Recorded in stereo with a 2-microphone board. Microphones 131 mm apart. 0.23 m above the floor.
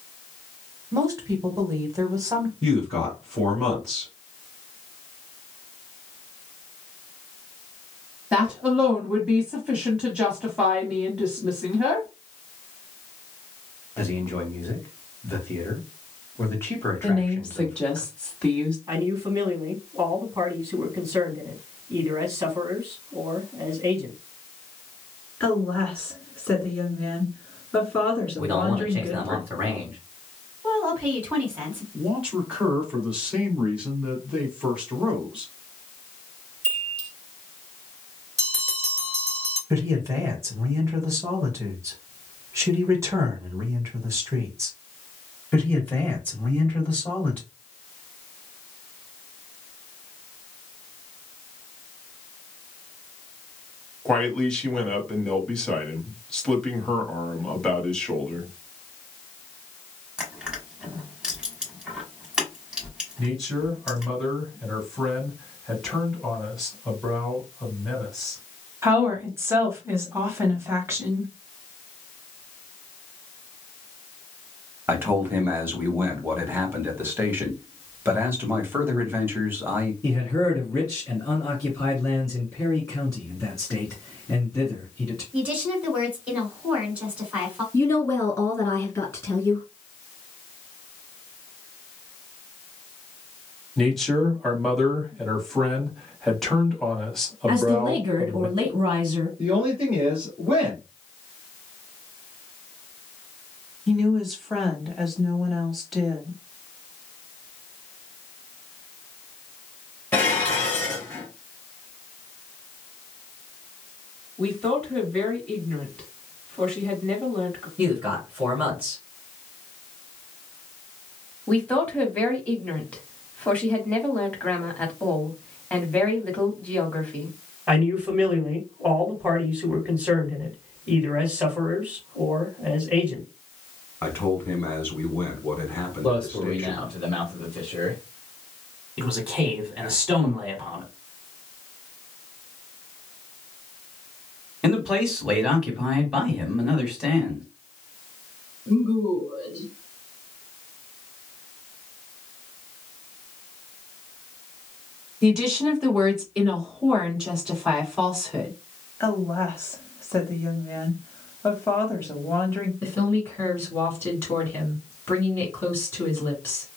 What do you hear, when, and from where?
0.9 s a woman speaking: 25° right (ahead or behind), 1.2 m
2.6 s a man speaking: 5° left (ahead or behind), 2 m
8.3 s a woman speaking: 10° right (ahead or behind), 1.1 m
14.0 s a man speaking: 20° left (ahead or behind), 1.0 m
17.0 s a woman speaking: 10° left (ahead or behind), 1.5 m
18.9 s a man speaking: 25° right (ahead or behind), 2.0 m
25.4 s a woman speaking: 10° left (ahead or behind), 3 m
28.4 s a man speaking: 15° right (ahead or behind), 1.9 m
30.6 s a woman speaking: 15° right (ahead or behind), 2.5 m
31.9 s a man speaking: 10° right (ahead or behind), 2 m
36.6 s a chime: 10° left (ahead or behind), 2.5 m
38.4 s a bell: 25° right (ahead or behind), 1.0 m
39.7 s a man speaking: 25° right (ahead or behind), 1.3 m
45.5 s a man speaking: 15° left (ahead or behind), 1.6 m
54.0 s a man speaking: 5° left (ahead or behind), 1.1 m
60.2 s crushing: 5° right (ahead or behind), 1.1 m
63.2 s a man speaking: centre (ahead or behind), 3 m
68.8 s a woman speaking: 20° right (ahead or behind), 1.0 m
74.9 s a man speaking: 15° right (ahead or behind), 0.9 m
80.0 s a man speaking: 15° left (ahead or behind), 2.5 m
85.3 s a woman speaking: 10° right (ahead or behind), 2 m
87.7 s a woman speaking: 15° left (ahead or behind), 2 m
93.8 s a man speaking: centre (ahead or behind), 1.2 m
97.5 s a woman speaking: 30° right (ahead or behind), 1.8 m
99.4 s a woman speaking: 10° right (ahead or behind), 2 m
103.9 s a woman speaking: centre (ahead or behind), 1.1 m
110.1 s dishes clattering: 10° left (ahead or behind), 2 m
114.4 s a woman speaking: 10° left (ahead or behind), 1.4 m
117.8 s a man speaking: 15° right (ahead or behind), 2.5 m
121.5 s a woman speaking: 10° left (ahead or behind), 1.1 m
127.7 s a man speaking: 10° right (ahead or behind), 1.5 m
134.0 s a man speaking: 15° left (ahead or behind), 1.6 m
136.0 s a man speaking: 10° left (ahead or behind), 1.8 m
139.0 s a man speaking: 10° right (ahead or behind), 1.3 m
144.6 s a man speaking: 5° right (ahead or behind), 1.4 m
148.7 s a woman speaking: 5° left (ahead or behind), 2.0 m
155.2 s a woman speaking: 5° right (ahead or behind), 2 m
159.0 s a woman speaking: 20° left (ahead or behind), 0.9 m
162.8 s a woman speaking: 15° left (ahead or behind), 2 m